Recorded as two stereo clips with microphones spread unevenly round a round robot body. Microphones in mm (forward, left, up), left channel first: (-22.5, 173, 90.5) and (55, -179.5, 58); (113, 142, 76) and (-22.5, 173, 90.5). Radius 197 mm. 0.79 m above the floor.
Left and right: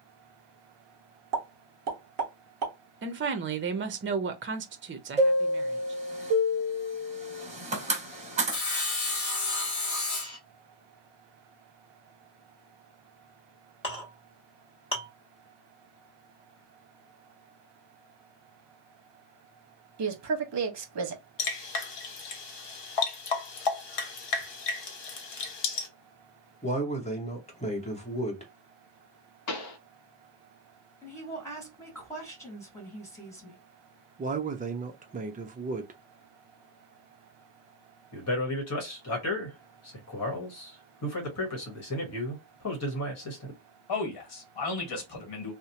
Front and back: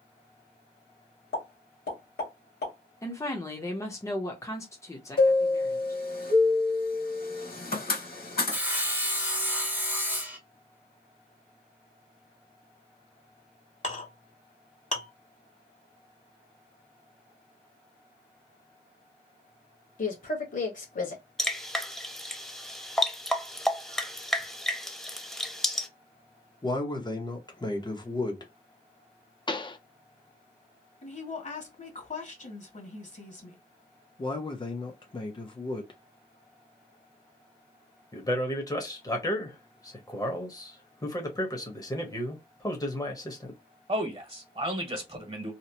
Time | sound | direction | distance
1.3 | a pop | 30° right | 1.3 m
3.0 | a woman speaking | 55° right | 0.7 m
5.2 | a chime | 5° right | 1.6 m
8.5 | sawing | 85° left | 1.2 m
13.8 | a clink | 25° left | 1.6 m
20.0 | a woman speaking | 35° right | 1.2 m
21.4 | dripping | 75° left | 1.0 m
26.6 | a man speaking | 30° left | 1.2 m
29.5 | a pop | 50° left | 0.7 m
31.0 | a woman speaking | 20° left | 1.9 m
34.2 | a man speaking | 25° right | 0.5 m
38.1 | a man speaking | 50° left | 1.1 m
43.9 | a man speaking | 115° left | 1.3 m